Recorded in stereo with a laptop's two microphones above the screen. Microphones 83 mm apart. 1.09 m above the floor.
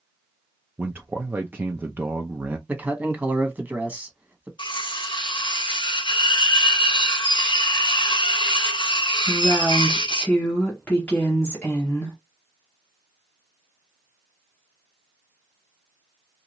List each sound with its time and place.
0.8 s a man speaking: 25° right (ahead or behind), 0.5 m
2.7 s a man speaking: 20° right (ahead or behind), 1.3 m
4.6 s cutlery clinking: 70° left (ahead or behind), 0.6 m
9.3 s a woman speaking: 25° left (ahead or behind), 1.0 m